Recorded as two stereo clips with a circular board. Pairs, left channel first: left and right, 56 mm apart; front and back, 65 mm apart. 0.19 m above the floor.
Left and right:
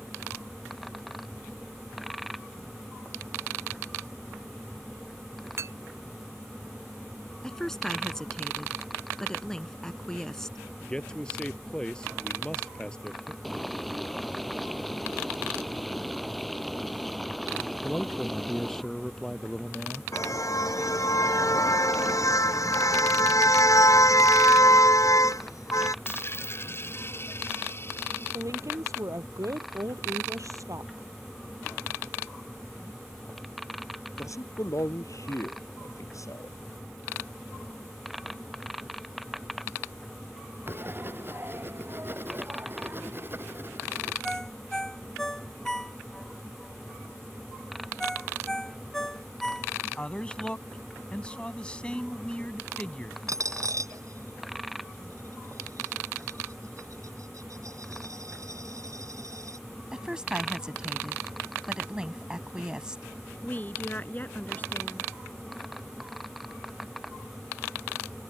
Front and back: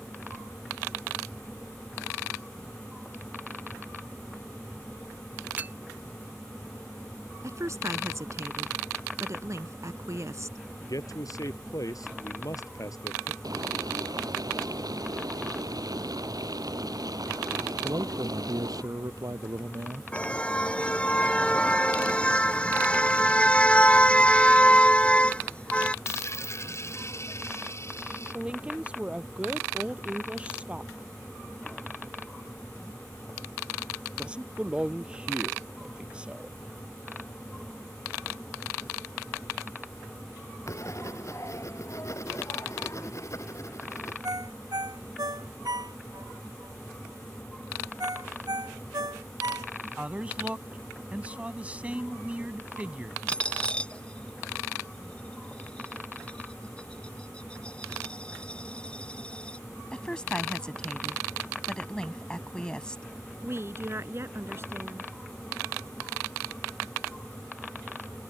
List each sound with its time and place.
5.6 s a clink: 120° right
7.4 s a woman speaking: 170° left
10.8 s a man speaking: 15° left
13.4 s boiling: straight behind
17.8 s a man speaking: 170° left
20.1 s a car horn: 70° left
26.1 s a dropped coin: 45° left
28.3 s a woman speaking: 110° right
34.2 s a man speaking: 105° left
40.7 s writing: 40° right
44.2 s a ringtone: 170° left
49.8 s a man speaking: 140° left
53.3 s a dropped coin: 75° right
59.9 s a woman speaking: 45° right
63.4 s a woman speaking: 140° left